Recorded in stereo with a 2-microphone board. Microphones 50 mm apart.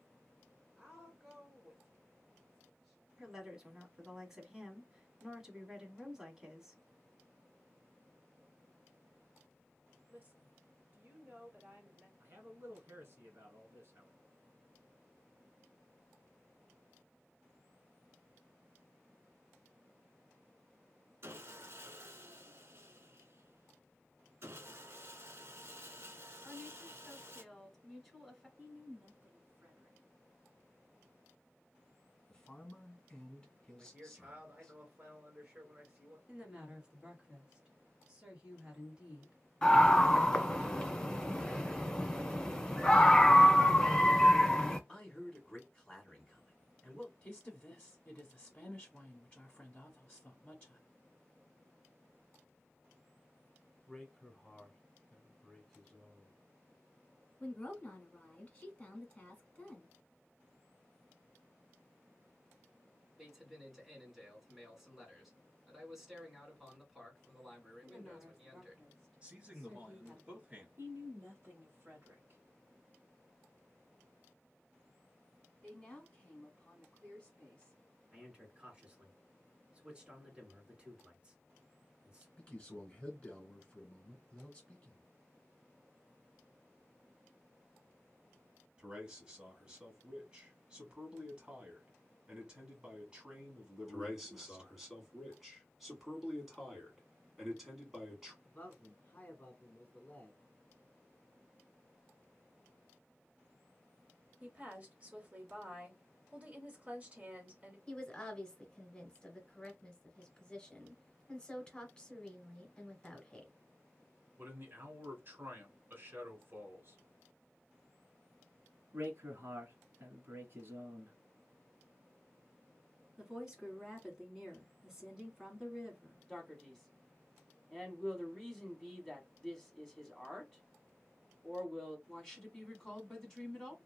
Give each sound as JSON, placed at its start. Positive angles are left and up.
{"t": 0.8, "sound": "a woman speaking", "side_deg": -5, "distance_m": 1.6}
{"t": 3.2, "sound": "a woman speaking", "side_deg": -10, "distance_m": 1.0}
{"t": 10.1, "sound": "a woman speaking", "side_deg": -35, "distance_m": 1.7}
{"t": 12.2, "sound": "a man speaking", "side_deg": -55, "distance_m": 1.7}
{"t": 21.2, "sound": "sawing", "side_deg": -65, "distance_m": 0.5}
{"t": 26.4, "sound": "a woman speaking", "side_deg": 5, "distance_m": 1.1}
{"t": 28.6, "sound": "a woman speaking", "side_deg": -40, "distance_m": 1.6}
{"t": 32.3, "sound": "a woman speaking", "side_deg": 20, "distance_m": 1.6}
{"t": 33.8, "sound": "a man speaking", "side_deg": -30, "distance_m": 1.7}
{"t": 36.3, "sound": "a woman speaking", "side_deg": -15, "distance_m": 2.0}
{"t": 39.6, "sound": "a scream", "side_deg": 20, "distance_m": 1.4}
{"t": 44.9, "sound": "a man speaking", "side_deg": 15, "distance_m": 1.4}
{"t": 47.2, "sound": "a woman speaking", "side_deg": 20, "distance_m": 1.0}
{"t": 53.9, "sound": "a man speaking", "side_deg": 15, "distance_m": 1.0}
{"t": 57.4, "sound": "a woman speaking", "side_deg": 30, "distance_m": 1.3}
{"t": 63.2, "sound": "a man speaking", "side_deg": -5, "distance_m": 1.8}
{"t": 67.8, "sound": "a woman speaking", "side_deg": 5, "distance_m": 1.8}
{"t": 69.2, "sound": "a man speaking", "side_deg": -20, "distance_m": 2.0}
{"t": 70.8, "sound": "a woman speaking", "side_deg": -40, "distance_m": 1.4}
{"t": 75.6, "sound": "a woman speaking", "side_deg": 20, "distance_m": 1.8}
{"t": 78.1, "sound": "a man speaking", "side_deg": -20, "distance_m": 1.9}
{"t": 82.4, "sound": "a man speaking", "side_deg": 25, "distance_m": 1.6}
{"t": 88.8, "sound": "a man speaking", "side_deg": -20, "distance_m": 1.3}
{"t": 93.9, "sound": "a man speaking", "side_deg": -5, "distance_m": 1.8}
{"t": 98.5, "sound": "a man speaking", "side_deg": 35, "distance_m": 1.3}
{"t": 104.4, "sound": "a woman speaking", "side_deg": -30, "distance_m": 1.9}
{"t": 107.9, "sound": "a woman speaking", "side_deg": 15, "distance_m": 1.1}
{"t": 114.4, "sound": "a man speaking", "side_deg": -45, "distance_m": 1.5}
{"t": 118.9, "sound": "a man speaking", "side_deg": -45, "distance_m": 1.4}
{"t": 123.2, "sound": "a woman speaking", "side_deg": -10, "distance_m": 1.9}
{"t": 126.3, "sound": "a man speaking", "side_deg": 5, "distance_m": 1.3}
{"t": 132.1, "sound": "a woman speaking", "side_deg": 15, "distance_m": 1.5}